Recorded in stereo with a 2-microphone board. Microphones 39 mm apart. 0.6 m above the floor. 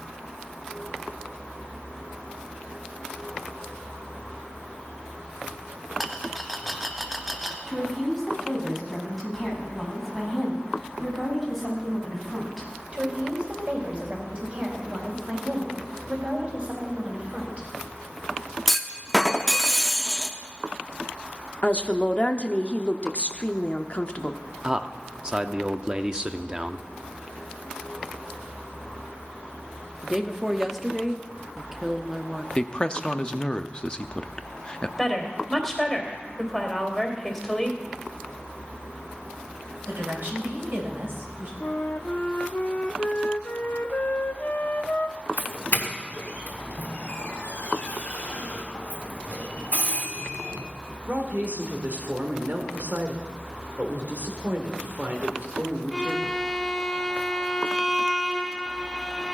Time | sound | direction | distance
6.0 | a rattle | centre (ahead or behind) | 0.9 m
7.7 | a woman speaking | 5° left (ahead or behind) | 4 m
12.9 | a woman speaking | 35° right (ahead or behind) | 3.5 m
18.7 | a clunk | 5° left (ahead or behind) | 0.7 m
21.6 | a woman speaking | 30° left (ahead or behind) | 0.8 m
24.6 | a man speaking | 25° right (ahead or behind) | 0.7 m
30.0 | a woman speaking | 10° right (ahead or behind) | 0.9 m
32.5 | a woman speaking | 25° left (ahead or behind) | 0.6 m
35.0 | a woman speaking | 10° left (ahead or behind) | 2.5 m
39.9 | a woman speaking | 65° right (ahead or behind) | 3 m
41.6 | a flute | 50° left (ahead or behind) | 0.6 m
45.4 | a doorbell | 50° left (ahead or behind) | 1.9 m
51.1 | a woman speaking | 55° right (ahead or behind) | 2 m
55.9 | a violin | centre (ahead or behind) | 1.1 m